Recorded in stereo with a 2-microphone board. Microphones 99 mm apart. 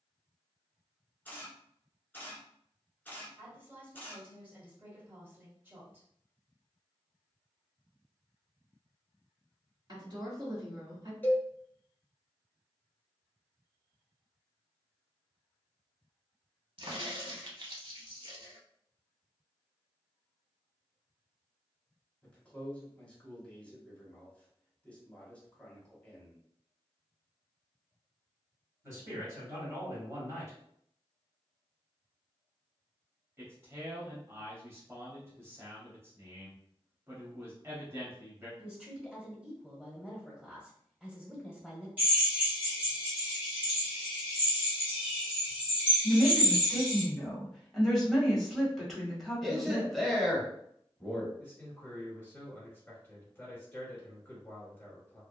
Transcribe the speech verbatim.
Add the sliced potatoes and a sprig of parsley, chopped. At the door of the living room, I... At the close of my school days at Rivermouth, this modest chronicle ends. The spirits have done it all in one night. Its tail and eyes responded to the sound of its name, but it was evidently very... He was treated as an equal by the metaphor class, as is witnessed by... Le- You may be mistaken, you know, and there's many a slip between the cup and the lip. Is it there? Roared. This inquiry was so unexpected that I stared at him a good while without reply.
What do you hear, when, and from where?
1.2 s a camera shutter: 20° left (ahead or behind), 1.1 m
3.4 s a woman speaking: 20° right (ahead or behind), 1.6 m
9.9 s a woman speaking: 45° right (ahead or behind), 1.9 m
11.2 s a cowbell: 20° left (ahead or behind), 1.3 m
16.8 s a crack: 60° right (ahead or behind), 0.7 m
22.2 s a man speaking: 10° left (ahead or behind), 1.3 m
28.8 s a man speaking: 30° right (ahead or behind), 1.6 m
33.4 s a man speaking: 25° right (ahead or behind), 1.0 m
38.6 s a woman speaking: 5° right (ahead or behind), 1.1 m
42.0 s a drill: 15° right (ahead or behind), 1.6 m
46.0 s a woman speaking: centre (ahead or behind), 1.2 m
49.4 s a man speaking: centre (ahead or behind), 0.9 m
51.4 s a man speaking: 20° left (ahead or behind), 1.4 m